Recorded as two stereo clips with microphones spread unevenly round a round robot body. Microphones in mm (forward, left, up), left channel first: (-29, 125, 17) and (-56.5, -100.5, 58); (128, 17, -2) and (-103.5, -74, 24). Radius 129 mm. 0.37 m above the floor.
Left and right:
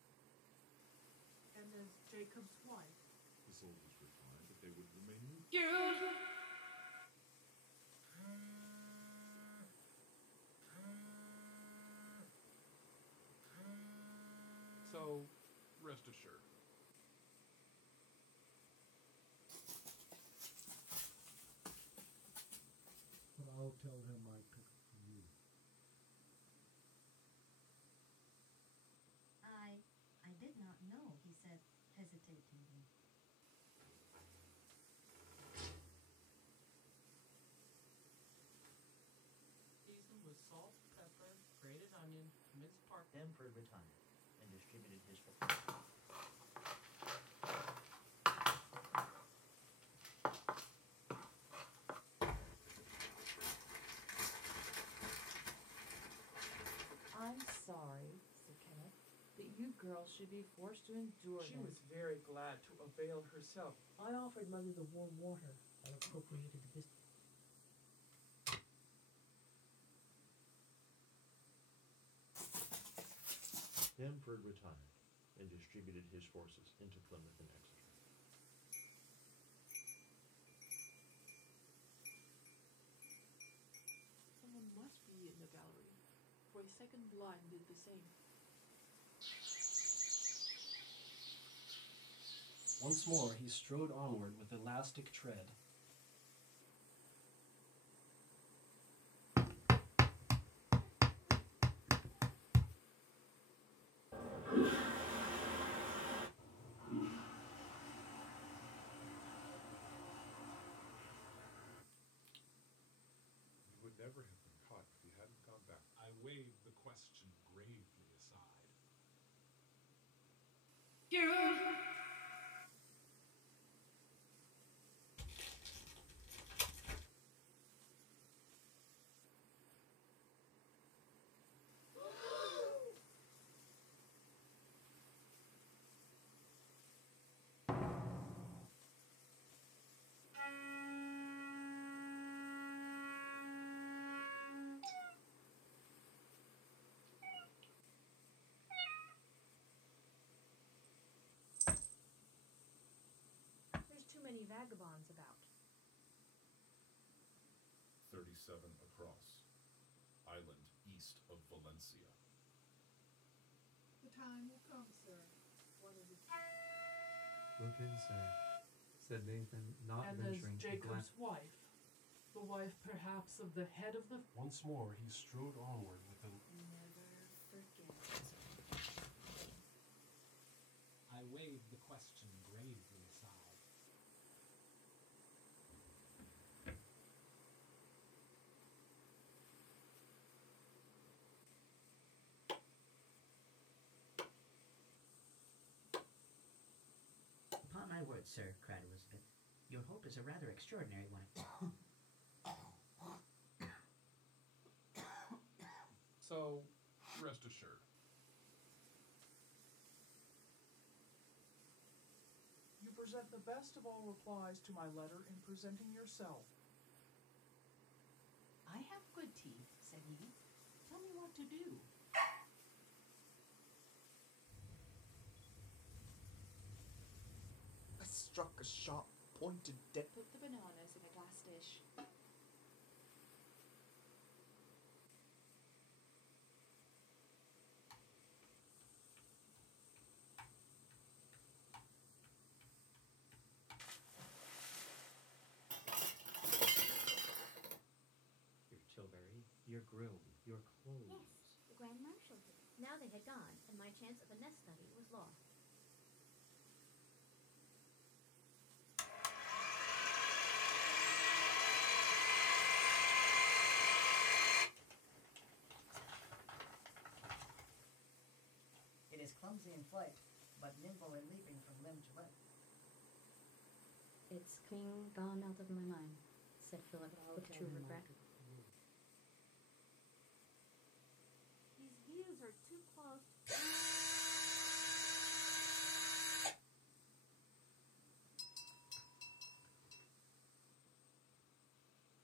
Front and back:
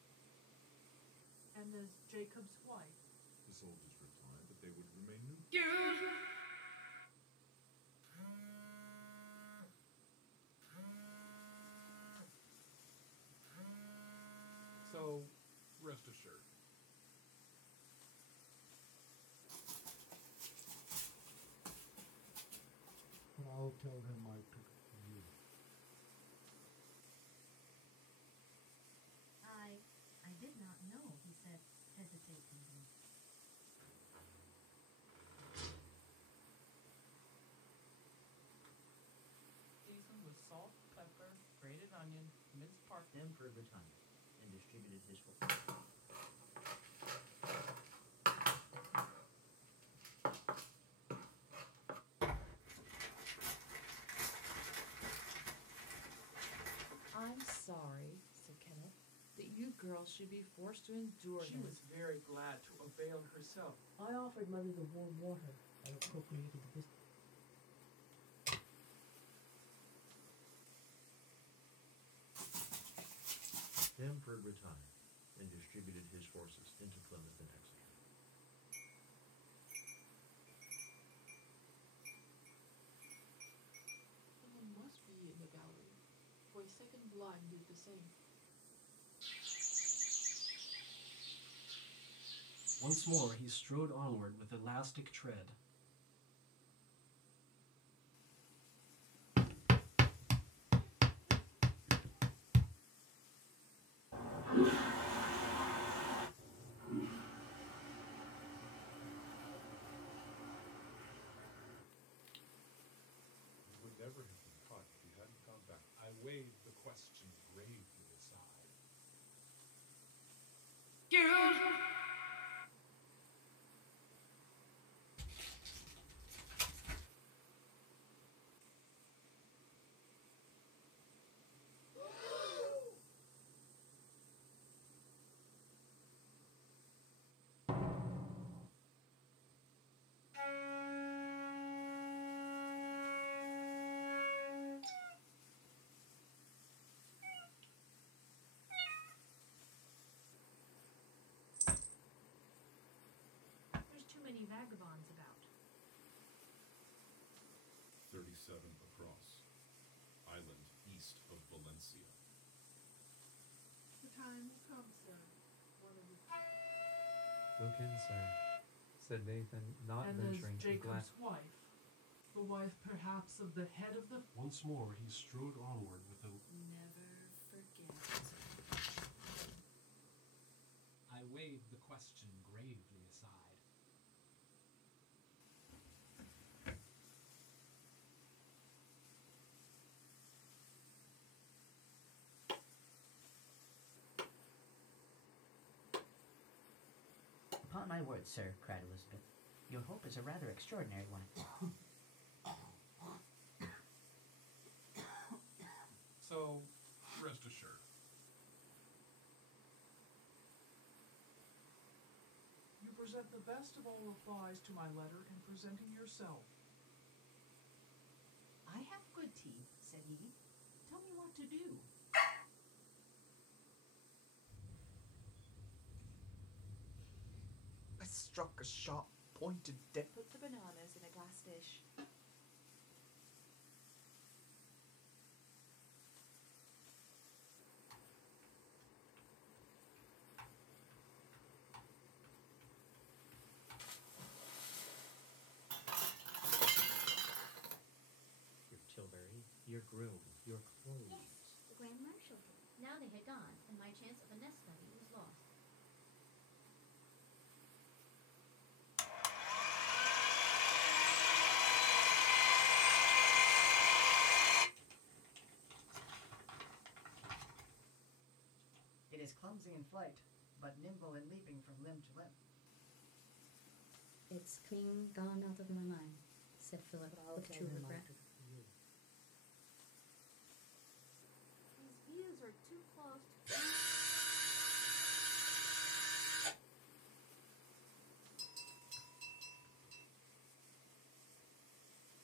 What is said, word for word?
And there's Jacob's wife. The soldiers replied that they would remain neutral. So, rest assured. I'll tell him I took it from you. I, I did not know, he said, hesitatingly. Seasoned with salt, pepper, grated onion, minced parsley. Then Ferd retired and distributed his report. I'm sorry, said Kenneth, that you girls should be forced to endure She them. was very glad to avail herself. I offered Mother the warm water. I appropriated the biscuit. Then Ferd retired and distributed his forces into Plymouth and Exeter. Someone must be in the gallery, for a second blind did the same. Once more he strode onward with elastic tread. Never have been caught if he hadn't gone back. I weighed the question gravely aside. Too many vagabonds about. Thirty-seven across. Island east of Valencia. The time will come, sir. One of the... Look in, sir, said Nathan, not and venturing to Jacob's glance. wife. The wife, perhaps, of the head of the... Once more he strode onward with a... Never forget. I weighed the question gravely aside. Upon my word, sir, cried Elizabeth, your hope is a rather extraordinary one. So, rest assured. You present the best of all replies to my letter in presenting yourself. I have good teeth, said he. Tell me what to do. I struck a sharp, pointed dip. Put the bananas in a glass dish. Your Tilbury, your groom, your clothes. Yes, the Grand Marshal did. Now they had gone, and my chance of a nest study was lost. It is clumsy in flight, but nimble in leaping from limb to limb. It's clean gone out of my mind, said Philip with true regret. These views are too close to...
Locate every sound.
1.5 s a woman speaking: 150° right, 1.7 m; by 3.0 s 110° right, 1.4 m
3.5 s a man speaking: 140° right, 0.9 m
5.5 s singing: 165° right, 0.9 m
8.0 s a phone buzzing: 135° right, 0.8 m
14.8 s a man speaking: 130° left, 0.9 m
19.5 s running footsteps: 150° right, 1.1 m; by 23.3 s 160° left, 2.5 m
23.4 s a man speaking: 60° right, 1.9 m
29.4 s a woman speaking: 175° left, 3 m
33.8 s a rattle: 145° right, 1.4 m
39.9 s a woman speaking: 75° right, 1.7 m
43.1 s a man speaking: 170° left, 1.9 m
45.4 s scissors: 160° left, 0.8 m
52.2 s tearing paper: 150° left, 2 m
57.1 s a woman speaking: 5° right, 1.0 m
61.4 s a woman speaking: 155° left, 2.5 m
64.0 s a woman speaking: 135° left, 2 m
65.8 s tape being pulled: 100° right, 1.3 m
72.3 s running footsteps: 165° left, 1.5 m; by 73.9 s 165° right, 1.4 m
74.0 s a man speaking: 155° right, 1.0 m
78.7 s a bell: 155° left, 1.9 m
84.4 s a woman speaking: 130° left, 1.5 m
89.2 s a bird: 175° right, 1.6 m
92.8 s a man speaking: 170° right, 2.5 m
99.4 s hammering: 175° left, 0.6 m
104.1 s a toilet flushing: straight behind, 2.5 m
106.4 s a toilet flushing: 145° left, 1.7 m
111.9 s a pop: 60° right, 1.5 m
113.7 s a man speaking: 70° left, 1.1 m
116.0 s a man speaking: 115° right, 1.3 m
121.1 s singing: 20° left, 1.0 m
125.2 s sawing: 140° left, 2.5 m
131.9 s breathing: 70° left, 1.0 m
137.7 s a door slam: 145° left, 0.8 m
140.3 s a flute: 110° right, 1.4 m
144.8 s a cat meowing: 110° right, 0.6 m
151.7 s a drawer: 165° left, 0.9 m
153.9 s a woman speaking: straight behind, 1.2 m
158.0 s a man speaking: straight behind, 2.5 m
164.0 s a woman speaking: 140° left, 2.5 m
166.3 s a flute: 65° left, 1.6 m
167.6 s a man speaking: 75° right, 1.4 m
170.0 s a woman speaking: 145° left, 3 m
174.3 s a man speaking: straight behind, 3 m
176.5 s a woman speaking: 30° left, 1.3 m
177.9 s scissors: 30° left, 0.7 m
181.1 s a man speaking: 175° right, 3 m
185.7 s a drawer: 20° left, 1.0 m
192.5 s chopping: 140° left, 3 m
197.6 s a man speaking: 55° right, 1.9 m
201.3 s throat clearing: 170° left, 1.1 m
206.2 s a man speaking: 175° right, 1.7 m
212.8 s a woman speaking: 150° left, 2 m
218.7 s a woman speaking: 170° left, 2.5 m
222.1 s a dog barking: 30° right, 0.8 m
224.5 s a camera shutter: 35° left, 1.5 m
228.0 s a man speaking: 95° left, 0.9 m
230.1 s a woman speaking: 85° left, 1.0 m
232.0 s a snare drum: 160° left, 2 m
237.9 s typing on a keyboard: 150° left, 2.5 m
243.8 s a splash: 30° left, 1.0 m
245.7 s dishes clattering: 155° right, 0.8 m
248.7 s a man speaking: straight ahead, 1.0 m
251.1 s a woman speaking: 20° left, 1.1 m
252.8 s a woman speaking: 150° left, 1.5 m
259.0 s a blender: 30° left, 0.9 m
264.8 s crumpling: straight behind, 3 m
269.1 s a man speaking: 150° left, 3 m
274.3 s a woman speaking: 15° left, 0.9 m
277.1 s a man speaking: 105° right, 1.0 m
281.8 s a woman speaking: 55° left, 0.8 m
283.5 s a drill: 155° left, 3 m
288.4 s a bell: 155° left, 2.5 m